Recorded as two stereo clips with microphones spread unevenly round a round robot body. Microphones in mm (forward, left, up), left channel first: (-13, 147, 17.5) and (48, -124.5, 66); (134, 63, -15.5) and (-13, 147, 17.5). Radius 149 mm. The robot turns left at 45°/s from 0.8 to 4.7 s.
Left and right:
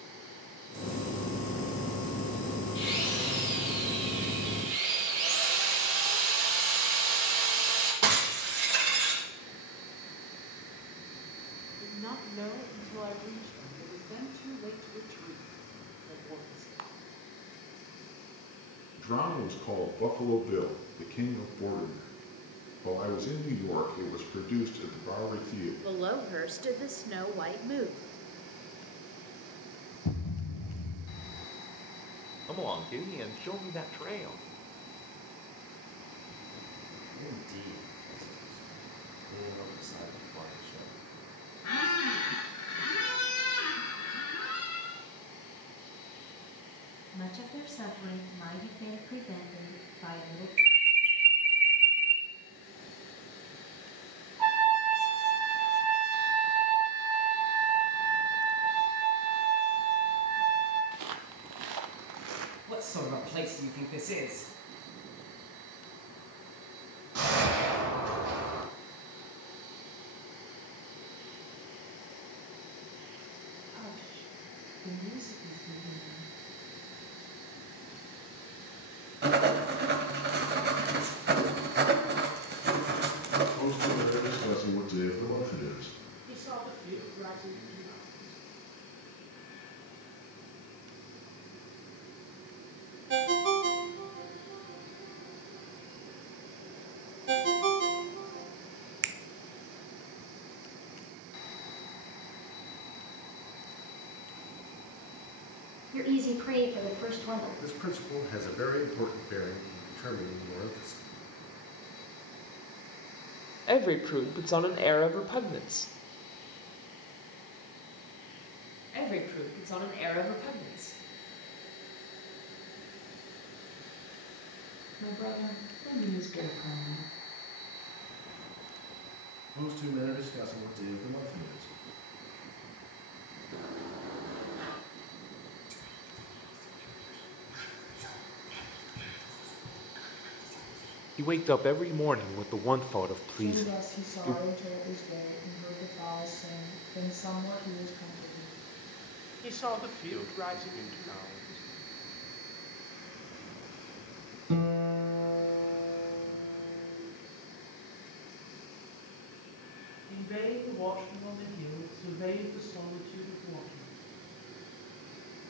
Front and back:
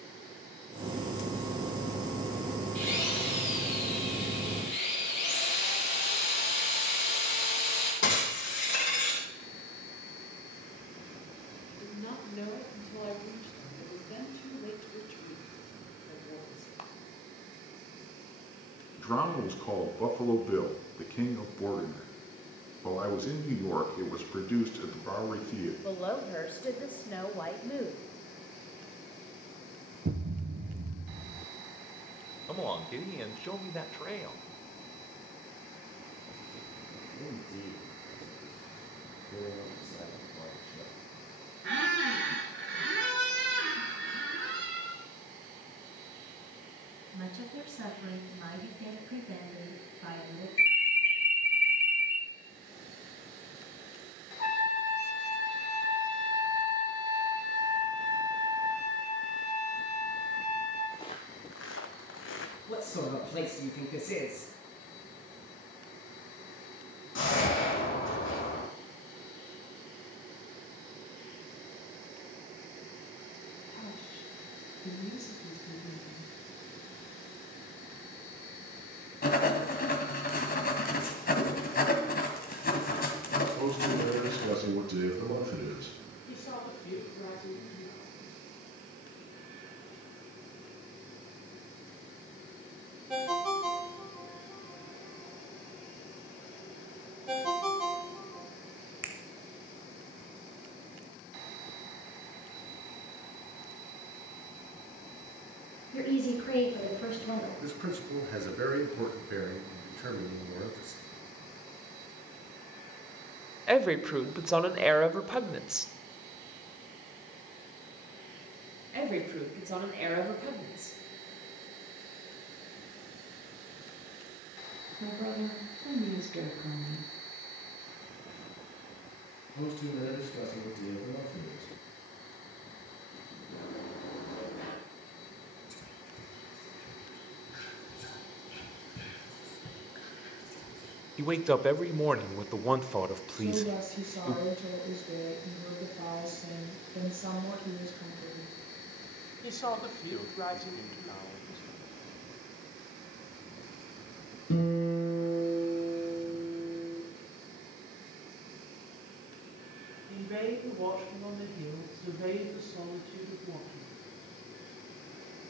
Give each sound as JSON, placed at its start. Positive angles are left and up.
{"t": 2.8, "sound": "a drill", "azimuth_deg": 55, "distance_m": 7.5}
{"t": 8.0, "sound": "breaking glass", "azimuth_deg": -40, "distance_m": 9.5}
{"t": 11.7, "sound": "a woman speaking", "azimuth_deg": 5, "distance_m": 4.5}
{"t": 16.8, "sound": "a camera shutter", "azimuth_deg": -35, "distance_m": 1.2}
{"t": 19.0, "sound": "a man speaking", "azimuth_deg": 45, "distance_m": 3.0}
{"t": 25.8, "sound": "a woman speaking", "azimuth_deg": -80, "distance_m": 1.3}
{"t": 30.1, "sound": "a thud", "azimuth_deg": 120, "distance_m": 1.4}
{"t": 32.5, "sound": "a man speaking", "azimuth_deg": 35, "distance_m": 1.1}
{"t": 37.2, "sound": "a man speaking", "azimuth_deg": -105, "distance_m": 2.5}
{"t": 41.6, "sound": "a squeak", "azimuth_deg": 140, "distance_m": 3.0}
{"t": 47.1, "sound": "a woman speaking", "azimuth_deg": 180, "distance_m": 4.5}
{"t": 50.6, "sound": "an alarm", "azimuth_deg": -60, "distance_m": 9.5}
{"t": 54.4, "sound": "a trumpet", "azimuth_deg": -70, "distance_m": 9.5}
{"t": 60.9, "sound": "footsteps", "azimuth_deg": -115, "distance_m": 1.0}
{"t": 62.7, "sound": "a man speaking", "azimuth_deg": -45, "distance_m": 2.5}
{"t": 67.2, "sound": "a whoosh", "azimuth_deg": -35, "distance_m": 3.5}
{"t": 73.7, "sound": "a woman speaking", "azimuth_deg": 0, "distance_m": 3.0}
{"t": 79.2, "sound": "writing", "azimuth_deg": -20, "distance_m": 2.0}
{"t": 83.6, "sound": "a man speaking", "azimuth_deg": 130, "distance_m": 8.5}
{"t": 86.3, "sound": "a woman speaking", "azimuth_deg": -25, "distance_m": 5.5}
{"t": 93.1, "sound": "a ringtone", "azimuth_deg": -105, "distance_m": 1.0}
{"t": 99.0, "sound": "a finger snap", "azimuth_deg": -120, "distance_m": 0.7}
{"t": 105.9, "sound": "a woman speaking", "azimuth_deg": -50, "distance_m": 4.0}
{"t": 107.6, "sound": "a man speaking", "azimuth_deg": 140, "distance_m": 4.0}
{"t": 113.7, "sound": "a woman speaking", "azimuth_deg": 50, "distance_m": 1.2}
{"t": 118.9, "sound": "a woman speaking", "azimuth_deg": 105, "distance_m": 5.0}
{"t": 125.0, "sound": "a woman speaking", "azimuth_deg": 115, "distance_m": 6.0}
{"t": 129.6, "sound": "a man speaking", "azimuth_deg": -35, "distance_m": 6.5}
{"t": 133.5, "sound": "a sliding door", "azimuth_deg": -35, "distance_m": 3.5}
{"t": 135.7, "sound": "whispering", "azimuth_deg": -55, "distance_m": 4.5}
{"t": 141.2, "sound": "a man speaking", "azimuth_deg": 45, "distance_m": 0.9}
{"t": 143.4, "sound": "a woman speaking", "azimuth_deg": 115, "distance_m": 9.0}
{"t": 149.4, "sound": "a woman speaking", "azimuth_deg": 25, "distance_m": 1.8}
{"t": 154.5, "sound": "a guitar", "azimuth_deg": -50, "distance_m": 4.0}
{"t": 160.1, "sound": "a woman speaking", "azimuth_deg": 150, "distance_m": 6.5}